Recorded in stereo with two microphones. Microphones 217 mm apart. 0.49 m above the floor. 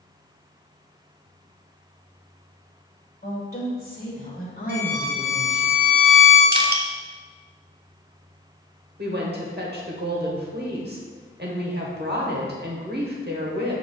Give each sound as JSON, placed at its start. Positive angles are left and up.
{"t": 3.2, "sound": "a woman speaking", "side_deg": 50, "distance_m": 2.0}
{"t": 4.7, "sound": "a violin", "side_deg": -10, "distance_m": 1.4}
{"t": 6.5, "sound": "crushing", "side_deg": -50, "distance_m": 0.6}
{"t": 9.0, "sound": "a woman speaking", "side_deg": -50, "distance_m": 1.0}